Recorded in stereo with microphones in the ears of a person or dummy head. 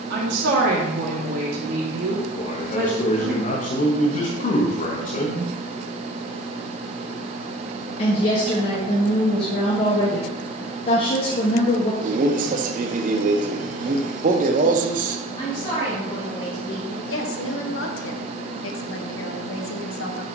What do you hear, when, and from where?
0.1 s a woman speaking: 65° right (ahead or behind), 1.9 m
2.3 s a man speaking: 35° left (ahead or behind), 1.0 m
8.0 s a woman speaking: 35° left (ahead or behind), 1.2 m
12.0 s a man speaking: 40° right (ahead or behind), 0.7 m
15.4 s a woman speaking: 30° left (ahead or behind), 2.5 m
17.1 s a woman speaking: 75° left (ahead or behind), 1.0 m